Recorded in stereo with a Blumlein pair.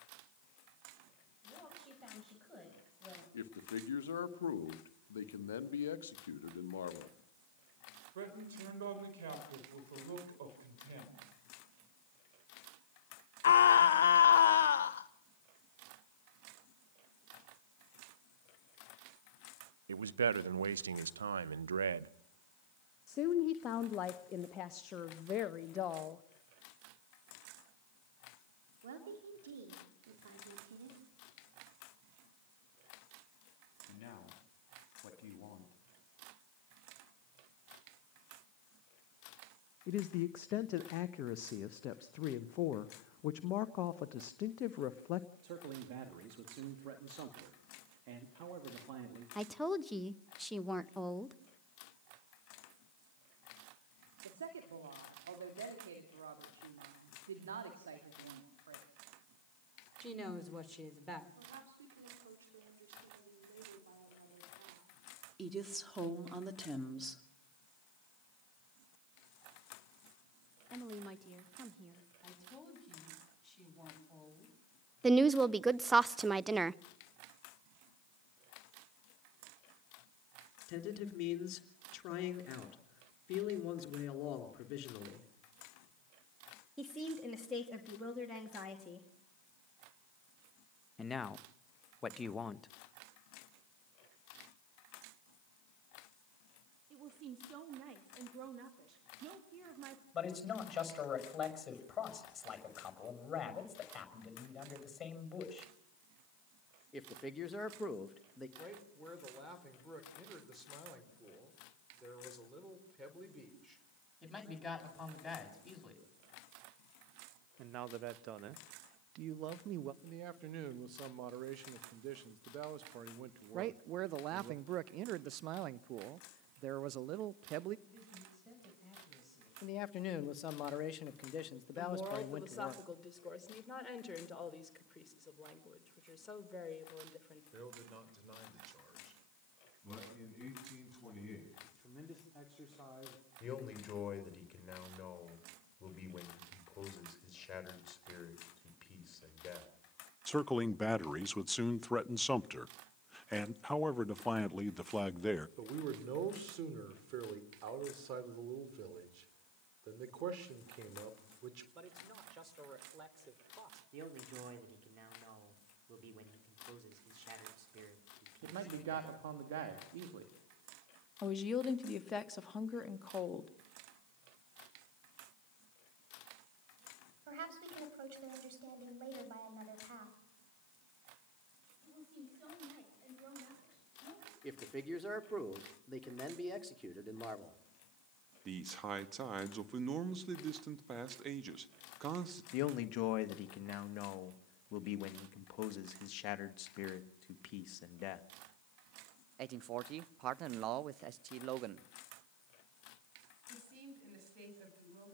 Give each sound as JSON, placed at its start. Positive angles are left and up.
{"t": 1.4, "sound": "a woman speaking", "azimuth_deg": -10, "distance_m": 6.5}
{"t": 3.3, "sound": "a man speaking", "azimuth_deg": 65, "distance_m": 1.3}
{"t": 8.2, "sound": "a man speaking", "azimuth_deg": -55, "distance_m": 4.5}
{"t": 13.4, "sound": "a scream", "azimuth_deg": 60, "distance_m": 0.8}
{"t": 19.9, "sound": "a man speaking", "azimuth_deg": -70, "distance_m": 0.7}
{"t": 23.1, "sound": "a woman speaking", "azimuth_deg": 30, "distance_m": 0.9}
{"t": 28.8, "sound": "a woman speaking", "azimuth_deg": -60, "distance_m": 3.5}
{"t": 33.9, "sound": "a man speaking", "azimuth_deg": 55, "distance_m": 2.0}
{"t": 39.9, "sound": "a man speaking", "azimuth_deg": 40, "distance_m": 0.9}
{"t": 45.4, "sound": "a man speaking", "azimuth_deg": -45, "distance_m": 2.0}
{"t": 49.4, "sound": "a woman speaking", "azimuth_deg": 0, "distance_m": 1.1}
{"t": 54.2, "sound": "a woman speaking", "azimuth_deg": -65, "distance_m": 2.0}
{"t": 60.0, "sound": "a woman speaking", "azimuth_deg": -5, "distance_m": 3.0}
{"t": 61.4, "sound": "a woman speaking", "azimuth_deg": -65, "distance_m": 4.0}
{"t": 65.4, "sound": "a woman speaking", "azimuth_deg": -10, "distance_m": 2.5}
{"t": 70.7, "sound": "a woman speaking", "azimuth_deg": -5, "distance_m": 1.6}
{"t": 72.2, "sound": "a woman speaking", "azimuth_deg": 0, "distance_m": 8.5}
{"t": 75.0, "sound": "a woman speaking", "azimuth_deg": -10, "distance_m": 0.6}
{"t": 80.7, "sound": "a man speaking", "azimuth_deg": 40, "distance_m": 3.0}
{"t": 86.8, "sound": "a woman speaking", "azimuth_deg": 5, "distance_m": 2.5}
{"t": 91.0, "sound": "a man speaking", "azimuth_deg": 15, "distance_m": 0.9}
{"t": 96.9, "sound": "a woman speaking", "azimuth_deg": -35, "distance_m": 2.5}
{"t": 100.1, "sound": "a man speaking", "azimuth_deg": 20, "distance_m": 6.0}
{"t": 106.9, "sound": "a man speaking", "azimuth_deg": 10, "distance_m": 1.8}
{"t": 108.6, "sound": "a man speaking", "azimuth_deg": -10, "distance_m": 5.0}
{"t": 114.2, "sound": "a man speaking", "azimuth_deg": 5, "distance_m": 8.0}
{"t": 117.6, "sound": "a man speaking", "azimuth_deg": -40, "distance_m": 0.9}
{"t": 120.0, "sound": "a man speaking", "azimuth_deg": -35, "distance_m": 1.5}
{"t": 123.5, "sound": "a man speaking", "azimuth_deg": -40, "distance_m": 0.5}
{"t": 127.9, "sound": "a man speaking", "azimuth_deg": -10, "distance_m": 8.0}
{"t": 129.6, "sound": "a man speaking", "azimuth_deg": 35, "distance_m": 1.5}
{"t": 131.8, "sound": "a woman speaking", "azimuth_deg": 10, "distance_m": 3.0}
{"t": 137.5, "sound": "a man speaking", "azimuth_deg": -20, "distance_m": 4.5}
{"t": 139.8, "sound": "a man speaking", "azimuth_deg": -5, "distance_m": 8.5}
{"t": 141.6, "sound": "a man speaking", "azimuth_deg": -10, "distance_m": 3.5}
{"t": 143.4, "sound": "a man speaking", "azimuth_deg": 20, "distance_m": 4.0}
{"t": 150.3, "sound": "a man speaking", "azimuth_deg": 0, "distance_m": 0.6}
{"t": 155.6, "sound": "a man speaking", "azimuth_deg": -40, "distance_m": 3.0}
{"t": 161.7, "sound": "a man speaking", "azimuth_deg": -20, "distance_m": 4.0}
{"t": 163.9, "sound": "a man speaking", "azimuth_deg": -40, "distance_m": 4.0}
{"t": 168.4, "sound": "a man speaking", "azimuth_deg": -55, "distance_m": 2.0}
{"t": 171.2, "sound": "a woman speaking", "azimuth_deg": 20, "distance_m": 1.6}
{"t": 177.3, "sound": "a woman speaking", "azimuth_deg": -50, "distance_m": 6.0}
{"t": 181.8, "sound": "a woman speaking", "azimuth_deg": -35, "distance_m": 6.5}
{"t": 184.4, "sound": "a man speaking", "azimuth_deg": -5, "distance_m": 2.5}
{"t": 188.4, "sound": "a man speaking", "azimuth_deg": -25, "distance_m": 1.5}
{"t": 192.5, "sound": "a man speaking", "azimuth_deg": 40, "distance_m": 1.5}
{"t": 199.4, "sound": "a man speaking", "azimuth_deg": -35, "distance_m": 0.6}
{"t": 203.5, "sound": "a woman speaking", "azimuth_deg": -40, "distance_m": 8.0}